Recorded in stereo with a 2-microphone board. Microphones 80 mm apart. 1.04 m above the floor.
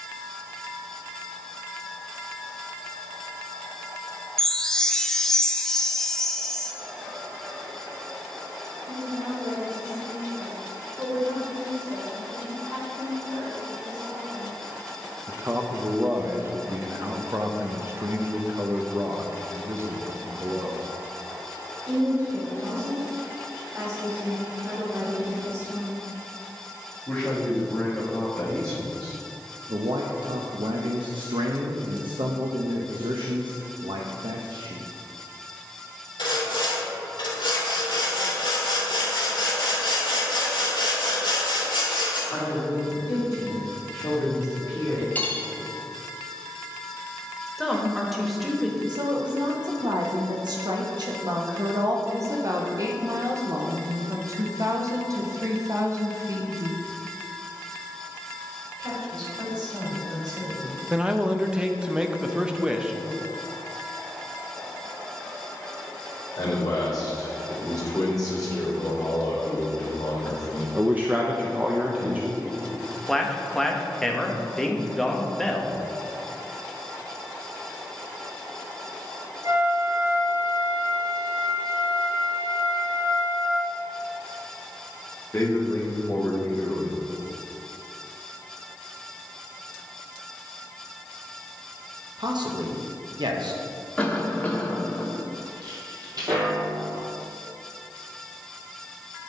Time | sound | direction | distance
4.4 | a chime | 5° left (ahead or behind) | 0.5 m
8.9 | a woman speaking | 70° right (ahead or behind) | 2.5 m
15.3 | a man speaking | 30° right (ahead or behind) | 0.7 m
21.9 | a woman speaking | 35° right (ahead or behind) | 2.5 m
27.1 | a man speaking | 15° left (ahead or behind) | 1.5 m
29.7 | a man speaking | 85° right | 0.7 m
36.2 | sawing | 70° left (ahead or behind) | 3 m
42.3 | a woman speaking | 50° left (ahead or behind) | 3 m
45.1 | cutlery clinking | 20° left (ahead or behind) | 1.2 m
47.6 | a woman speaking | centre (ahead or behind) | 1.2 m
48.9 | a woman speaking | 60° right (ahead or behind) | 1.2 m
52.0 | a woman speaking | 40° right (ahead or behind) | 0.9 m
58.8 | a woman speaking | 65° right (ahead or behind) | 3 m
60.9 | a man speaking | 10° right (ahead or behind) | 0.6 m
66.4 | a man speaking | 45° left (ahead or behind) | 3 m
70.8 | a man speaking | 20° right (ahead or behind) | 0.6 m
73.1 | a man speaking | 5° left (ahead or behind) | 1.0 m
79.4 | a flute | 65° right (ahead or behind) | 2.5 m
85.3 | a man speaking | 35° left (ahead or behind) | 1.7 m
92.2 | a man speaking | 60° right (ahead or behind) | 1.0 m
94.0 | a cough | 15° left (ahead or behind) | 1.0 m
95.3 | footsteps | 60° right (ahead or behind) | 2 m